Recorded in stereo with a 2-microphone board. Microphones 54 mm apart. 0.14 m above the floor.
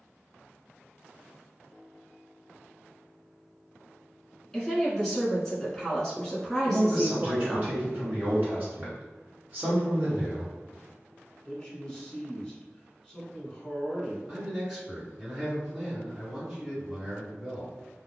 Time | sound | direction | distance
4.5 | a woman speaking | 10° left (ahead or behind) | 1.3 m
6.7 | a man speaking | 35° right (ahead or behind) | 1.6 m
11.4 | a man speaking | 20° left (ahead or behind) | 1.1 m
14.3 | a man speaking | 5° right (ahead or behind) | 1.6 m